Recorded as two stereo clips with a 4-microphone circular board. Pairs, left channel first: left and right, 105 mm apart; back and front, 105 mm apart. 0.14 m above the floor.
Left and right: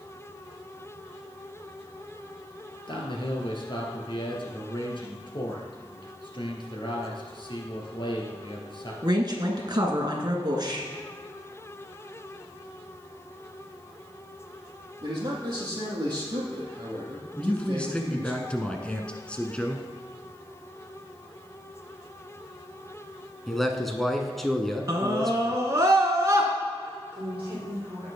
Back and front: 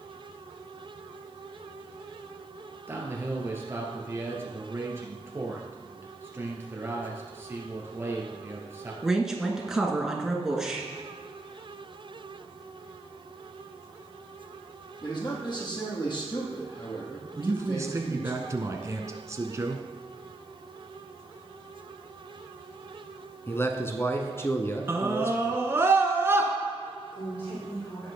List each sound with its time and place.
2.9 s a man speaking: 65° left, 2.5 m
9.0 s a woman speaking: 85° right, 1.8 m
15.0 s a man speaking: 135° right, 3.5 m
17.4 s a man speaking: 20° left, 1.3 m
23.5 s a man speaking: 175° left, 1.1 m
24.9 s a scream: 55° right, 1.5 m
27.1 s a woman speaking: 135° right, 4.5 m